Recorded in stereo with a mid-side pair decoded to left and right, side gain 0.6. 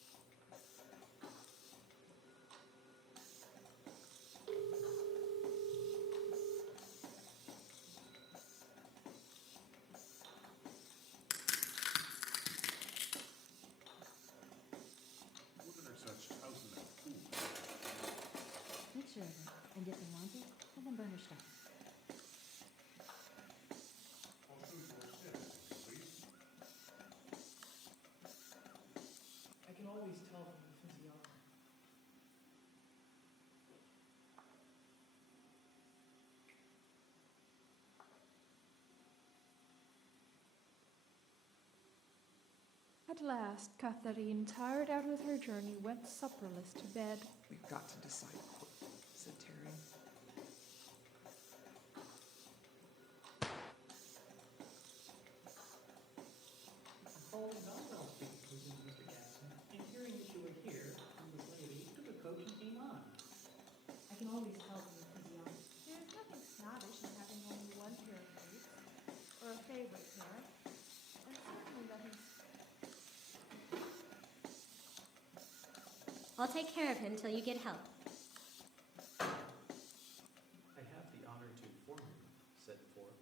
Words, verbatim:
Make sure of it, and if they want it, have them burn your stuff. I can always tell from the physiology. At last, Catherine, tired out with her journey, went supperless to bed. We've got to decide quick, said Terry. Oh, Donald speaking, Mister Jackson. And hearing that you were here, Miss Lady took a coat and came on. I can always tell from the physiology. There's nothing snobbish in having only one pair of boots, or a favorite pair, and certainly nothing. I'll take care of him till you get help. I have the honor to inform you, said forth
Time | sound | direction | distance
4.5 | a phone ringing | 60° right | 4.5 m
11.3 | a crack | 65° left | 1.5 m
15.6 | a man speaking | 30° right | 3 m
17.3 | a drawer | 10° right | 2.5 m
18.9 | a woman speaking | 30° left | 1.0 m
24.5 | a man speaking | 70° left | 6 m
29.7 | a woman speaking | 40° left | 6 m
36.5 | a finger snap | 15° right | 5.5 m
43.1 | a woman speaking | 40° right | 0.8 m
47.5 | a woman speaking | 40° left | 1.2 m
53.4 | a gunshot | 10° left | 0.5 m
57.1 | a man speaking | 45° right | 4.5 m
64.1 | a woman speaking | straight ahead | 2.5 m
65.9 | a woman speaking | 45° left | 2 m
71.3 | a drawer | 45° right | 6 m
76.4 | a woman speaking | 20° right | 1.5 m
79.2 | a door slam | 30° left | 5 m
80.8 | a man speaking | 45° right | 3.5 m